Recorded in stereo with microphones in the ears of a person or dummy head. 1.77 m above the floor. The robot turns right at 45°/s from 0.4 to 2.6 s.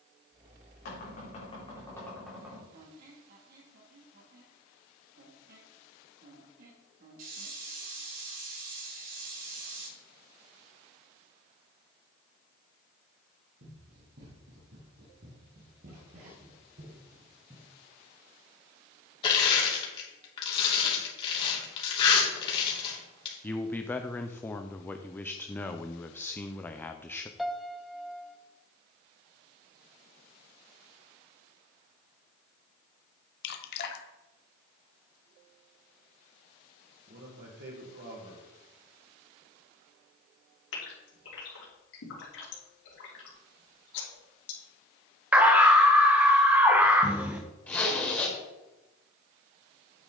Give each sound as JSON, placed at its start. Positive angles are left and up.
{"t": 0.8, "sound": "knocking", "azimuth_deg": 115, "distance_m": 4.0}
{"t": 2.7, "sound": "a squeak", "side_deg": -55, "distance_m": 2.5}
{"t": 7.2, "sound": "a hiss", "side_deg": -55, "distance_m": 5.0}
{"t": 13.6, "sound": "running footsteps", "side_deg": -65, "distance_m": 4.5}
{"t": 19.2, "sound": "crushing", "side_deg": 30, "distance_m": 2.5}
{"t": 23.4, "sound": "a man speaking", "side_deg": 10, "distance_m": 0.6}
{"t": 27.4, "sound": "a piano", "side_deg": 0, "distance_m": 0.6}
{"t": 33.4, "sound": "dripping", "side_deg": 65, "distance_m": 1.1}
{"t": 37.1, "sound": "a man speaking", "side_deg": -55, "distance_m": 1.8}
{"t": 40.7, "sound": "a gasp", "side_deg": 75, "distance_m": 3.0}
{"t": 45.3, "sound": "a scream", "side_deg": -5, "distance_m": 0.7}
{"t": 47.7, "sound": "a zipper", "side_deg": 5, "distance_m": 2.0}